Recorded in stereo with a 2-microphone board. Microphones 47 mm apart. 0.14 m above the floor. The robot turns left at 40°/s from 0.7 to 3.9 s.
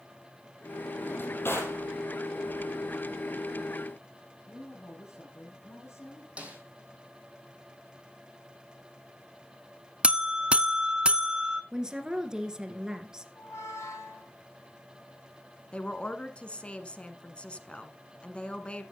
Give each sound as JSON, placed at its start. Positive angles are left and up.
{"t": 1.0, "sound": "a drawer", "azimuth_deg": 140, "distance_m": 2.5}
{"t": 4.5, "sound": "a woman speaking", "side_deg": 75, "distance_m": 6.0}
{"t": 6.4, "sound": "a snare drum", "side_deg": -25, "distance_m": 3.0}
{"t": 10.0, "sound": "a buzzer", "side_deg": -25, "distance_m": 0.6}
{"t": 11.7, "sound": "a woman speaking", "side_deg": -15, "distance_m": 1.8}
{"t": 13.3, "sound": "a squeak", "side_deg": 75, "distance_m": 6.0}
{"t": 15.7, "sound": "a woman speaking", "side_deg": 25, "distance_m": 1.2}